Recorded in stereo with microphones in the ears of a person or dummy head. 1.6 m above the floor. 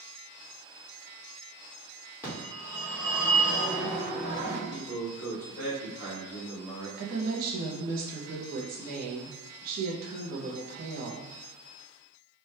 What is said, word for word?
Coach, thank you kindly in the mark. At the mention of Mister Goodwood's name, she had turned a little pale.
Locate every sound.
2.2 s a phone ringing: 15° left (ahead or behind), 1.6 m
4.7 s a man speaking: 45° left (ahead or behind), 1.6 m
7.0 s a woman speaking: 50° right (ahead or behind), 0.6 m